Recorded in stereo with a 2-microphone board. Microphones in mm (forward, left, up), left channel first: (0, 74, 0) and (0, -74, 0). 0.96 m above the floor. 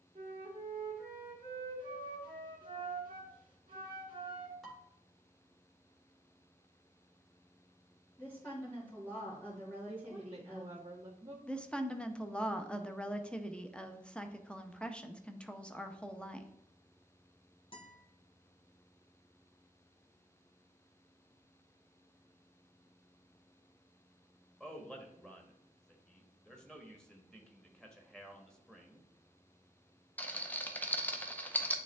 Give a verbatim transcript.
This fundamental law of the relativity of however, look, this fundamental law of the relativity of psychical impressions controls our whole life. Oh, let it run, said he. There's no use in thinking to catch a hare on the spring.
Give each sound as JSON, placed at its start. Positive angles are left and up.
{"t": 0.1, "sound": "a flute", "side_deg": -30, "distance_m": 1.8}
{"t": 4.6, "sound": "dishes clattering", "side_deg": 0, "distance_m": 2.5}
{"t": 8.2, "sound": "a woman speaking", "side_deg": 10, "distance_m": 1.9}
{"t": 9.9, "sound": "a woman speaking", "side_deg": -25, "distance_m": 0.8}
{"t": 11.5, "sound": "a woman speaking", "side_deg": 5, "distance_m": 0.7}
{"t": 17.7, "sound": "a guitar", "side_deg": 35, "distance_m": 1.4}
{"t": 24.6, "sound": "a man speaking", "side_deg": 5, "distance_m": 1.3}
{"t": 30.2, "sound": "a rattle", "side_deg": 10, "distance_m": 0.7}